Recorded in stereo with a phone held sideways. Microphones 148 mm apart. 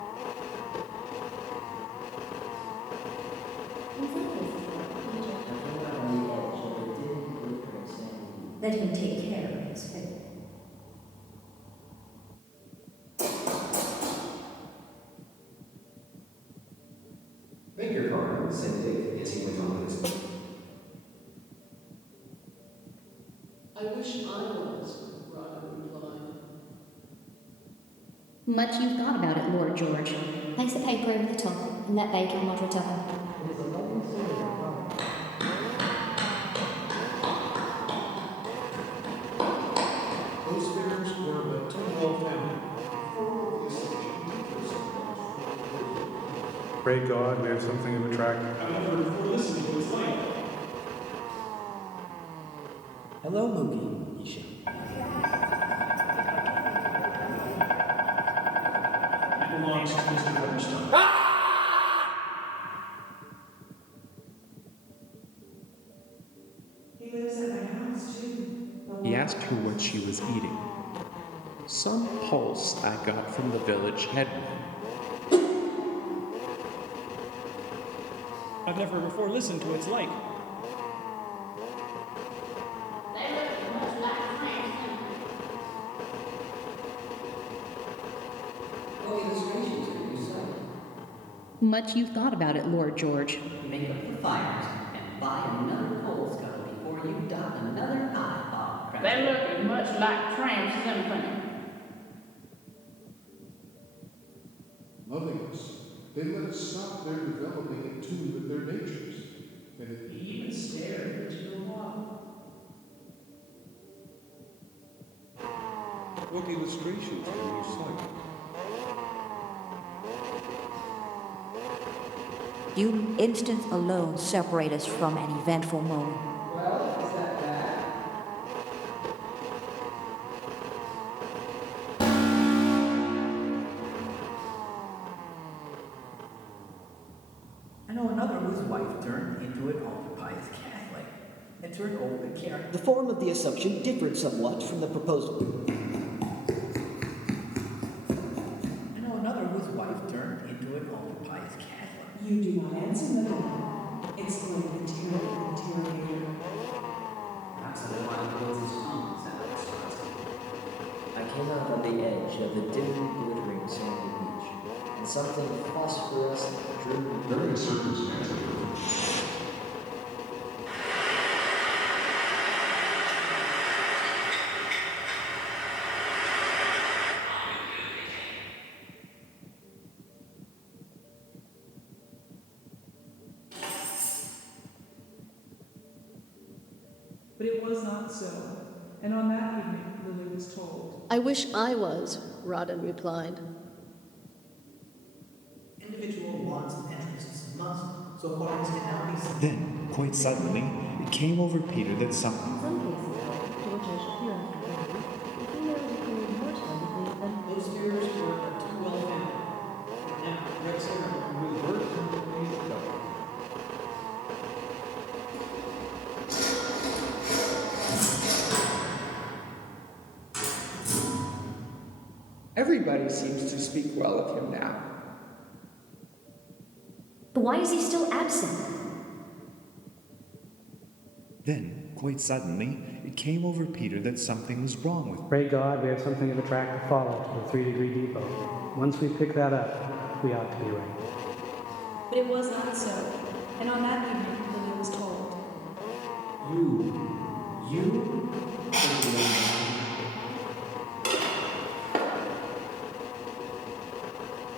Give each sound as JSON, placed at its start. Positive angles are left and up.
{"t": 4.0, "sound": "a woman speaking", "side_deg": -35, "distance_m": 2.5}
{"t": 5.5, "sound": "a man speaking", "side_deg": 40, "distance_m": 3.0}
{"t": 8.6, "sound": "a woman speaking", "side_deg": -20, "distance_m": 3.5}
{"t": 13.2, "sound": "running footsteps", "side_deg": -50, "distance_m": 3.5}
{"t": 17.8, "sound": "a man speaking", "side_deg": -70, "distance_m": 6.0}
{"t": 20.0, "sound": "a snare drum", "side_deg": 50, "distance_m": 1.1}
{"t": 23.8, "sound": "a woman speaking", "side_deg": -40, "distance_m": 5.5}
{"t": 28.5, "sound": "a woman speaking", "side_deg": 80, "distance_m": 1.5}
{"t": 30.6, "sound": "a woman speaking", "side_deg": 40, "distance_m": 1.5}
{"t": 33.4, "sound": "a man speaking", "side_deg": -20, "distance_m": 2.5}
{"t": 35.0, "sound": "a clap", "side_deg": -40, "distance_m": 4.0}
{"t": 40.4, "sound": "a man speaking", "side_deg": -30, "distance_m": 2.5}
{"t": 43.0, "sound": "a man speaking", "side_deg": 35, "distance_m": 6.0}
{"t": 46.9, "sound": "a man speaking", "side_deg": 15, "distance_m": 1.3}
{"t": 48.6, "sound": "a man speaking", "side_deg": 85, "distance_m": 5.0}
{"t": 53.2, "sound": "a man speaking", "side_deg": -40, "distance_m": 1.5}
{"t": 54.7, "sound": "tapping", "side_deg": 60, "distance_m": 0.9}
{"t": 59.4, "sound": "a man speaking", "side_deg": -40, "distance_m": 4.0}
{"t": 60.9, "sound": "a scream", "side_deg": -35, "distance_m": 0.7}
{"t": 67.0, "sound": "a woman speaking", "side_deg": -50, "distance_m": 4.5}
{"t": 69.0, "sound": "a man speaking", "side_deg": 85, "distance_m": 0.6}
{"t": 75.3, "sound": "a whoosh", "side_deg": 30, "distance_m": 1.8}
{"t": 78.7, "sound": "a man speaking", "side_deg": -70, "distance_m": 0.7}
{"t": 83.1, "sound": "a woman speaking", "side_deg": 30, "distance_m": 4.5}
{"t": 89.0, "sound": "a man speaking", "side_deg": -85, "distance_m": 6.0}
{"t": 91.6, "sound": "a woman speaking", "side_deg": 80, "distance_m": 0.5}
{"t": 93.6, "sound": "a man speaking", "side_deg": 75, "distance_m": 3.5}
{"t": 99.0, "sound": "a woman speaking", "side_deg": -10, "distance_m": 2.5}
{"t": 105.1, "sound": "a man speaking", "side_deg": -40, "distance_m": 1.5}
{"t": 110.1, "sound": "a woman speaking", "side_deg": 25, "distance_m": 6.5}
{"t": 116.3, "sound": "a man speaking", "side_deg": -80, "distance_m": 1.3}
{"t": 122.8, "sound": "a woman speaking", "side_deg": 0, "distance_m": 0.7}
{"t": 126.5, "sound": "a woman speaking", "side_deg": -50, "distance_m": 5.5}
{"t": 132.0, "sound": "an alarm", "side_deg": 30, "distance_m": 6.5}
{"t": 137.9, "sound": "a man speaking", "side_deg": -20, "distance_m": 2.5}
{"t": 142.7, "sound": "a man speaking", "side_deg": -45, "distance_m": 1.0}
{"t": 145.4, "sound": "running footsteps", "side_deg": 60, "distance_m": 3.0}
{"t": 148.9, "sound": "a man speaking", "side_deg": 60, "distance_m": 1.9}
{"t": 152.2, "sound": "a woman speaking", "side_deg": 70, "distance_m": 3.0}
{"t": 157.6, "sound": "a man speaking", "side_deg": 15, "distance_m": 3.5}
{"t": 161.2, "sound": "a man speaking", "side_deg": 70, "distance_m": 1.8}
{"t": 167.3, "sound": "a man speaking", "side_deg": -30, "distance_m": 3.5}
{"t": 168.8, "sound": "dripping", "side_deg": 50, "distance_m": 1.0}
{"t": 170.7, "sound": "frying", "side_deg": -5, "distance_m": 1.8}
{"t": 177.2, "sound": "whispering", "side_deg": -80, "distance_m": 2.5}
{"t": 183.5, "sound": "keys jangling", "side_deg": -75, "distance_m": 3.5}
{"t": 187.4, "sound": "a woman speaking", "side_deg": 80, "distance_m": 1.4}
{"t": 191.1, "sound": "a woman speaking", "side_deg": -5, "distance_m": 0.6}
{"t": 195.8, "sound": "a man speaking", "side_deg": -65, "distance_m": 4.0}
{"t": 199.4, "sound": "a man speaking", "side_deg": 55, "distance_m": 0.9}
{"t": 202.4, "sound": "a woman speaking", "side_deg": -5, "distance_m": 1.1}
{"t": 207.4, "sound": "a man speaking", "side_deg": 70, "distance_m": 4.0}
{"t": 211.3, "sound": "a man speaking", "side_deg": -20, "distance_m": 1.9}
{"t": 215.3, "sound": "sawing", "side_deg": 75, "distance_m": 2.5}
{"t": 217.9, "sound": "a cupboard door", "side_deg": 0, "distance_m": 5.5}
{"t": 222.6, "sound": "a woman speaking", "side_deg": -85, "distance_m": 1.1}
{"t": 227.3, "sound": "a woman speaking", "side_deg": -5, "distance_m": 1.6}
{"t": 231.4, "sound": "a man speaking", "side_deg": -70, "distance_m": 0.5}
{"t": 235.3, "sound": "a man speaking", "side_deg": 25, "distance_m": 0.6}
{"t": 242.1, "sound": "a woman speaking", "side_deg": -45, "distance_m": 1.5}
{"t": 246.4, "sound": "a man speaking", "side_deg": -15, "distance_m": 2.5}
{"t": 248.7, "sound": "a camera shutter", "side_deg": 60, "distance_m": 2.5}
{"t": 251.1, "sound": "dishes clattering", "side_deg": -70, "distance_m": 2.5}